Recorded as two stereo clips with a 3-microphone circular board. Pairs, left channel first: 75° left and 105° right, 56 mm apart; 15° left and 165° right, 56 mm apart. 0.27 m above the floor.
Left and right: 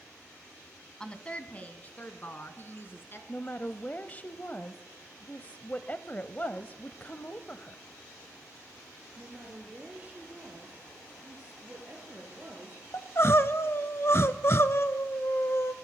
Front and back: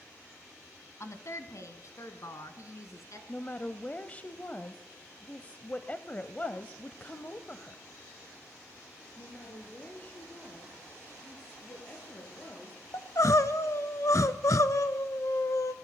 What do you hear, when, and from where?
1.0 s a woman speaking: straight ahead, 2 m; by 3.2 s 30° left, 3.5 m
3.3 s a woman speaking: 50° left, 1.0 m
9.2 s a woman speaking: 40° right, 5.5 m
12.9 s crying: 35° left, 1.0 m